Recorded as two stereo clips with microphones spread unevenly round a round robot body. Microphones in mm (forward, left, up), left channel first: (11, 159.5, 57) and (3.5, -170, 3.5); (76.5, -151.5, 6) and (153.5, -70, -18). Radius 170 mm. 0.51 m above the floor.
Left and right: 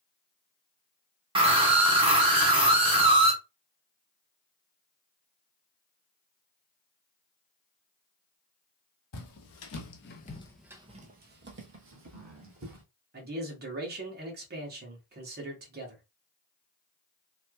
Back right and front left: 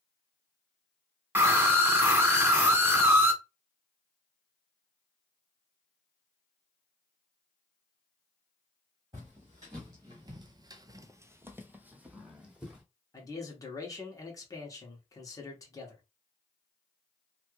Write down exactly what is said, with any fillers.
Ideas of duration and expansion considered together.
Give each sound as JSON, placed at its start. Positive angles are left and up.
{"t": 1.4, "sound": "a scream", "azimuth_deg": -20, "distance_m": 1.8}
{"t": 9.1, "sound": "footsteps", "azimuth_deg": 125, "distance_m": 1.1}
{"t": 13.1, "sound": "a man speaking", "azimuth_deg": -75, "distance_m": 1.0}